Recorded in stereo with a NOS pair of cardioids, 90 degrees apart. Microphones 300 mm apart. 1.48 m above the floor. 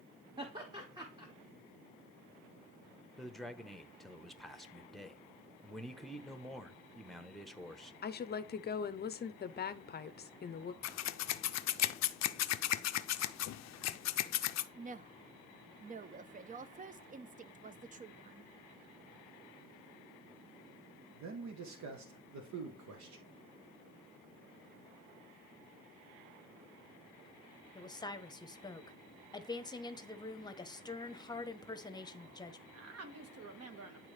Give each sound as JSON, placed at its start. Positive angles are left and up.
{"t": 0.4, "sound": "laughter", "azimuth_deg": -15, "distance_m": 1.0}
{"t": 3.2, "sound": "a man speaking", "azimuth_deg": 0, "distance_m": 0.9}
{"t": 8.0, "sound": "a woman speaking", "azimuth_deg": 35, "distance_m": 0.6}
{"t": 10.8, "sound": "scissors", "azimuth_deg": 60, "distance_m": 0.5}
{"t": 14.8, "sound": "a woman speaking", "azimuth_deg": -30, "distance_m": 0.6}
{"t": 21.2, "sound": "a man speaking", "azimuth_deg": -65, "distance_m": 1.2}
{"t": 27.8, "sound": "a woman speaking", "azimuth_deg": 15, "distance_m": 0.9}
{"t": 32.7, "sound": "a woman speaking", "azimuth_deg": -55, "distance_m": 1.6}